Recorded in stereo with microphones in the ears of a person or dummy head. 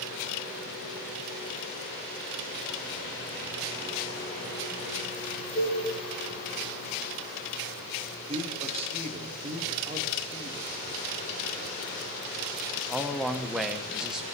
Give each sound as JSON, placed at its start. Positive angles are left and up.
{"t": 5.5, "sound": "a cowbell", "side_deg": 60, "distance_m": 4.0}
{"t": 8.3, "sound": "a man speaking", "side_deg": -35, "distance_m": 1.0}
{"t": 12.9, "sound": "a man speaking", "side_deg": 0, "distance_m": 0.5}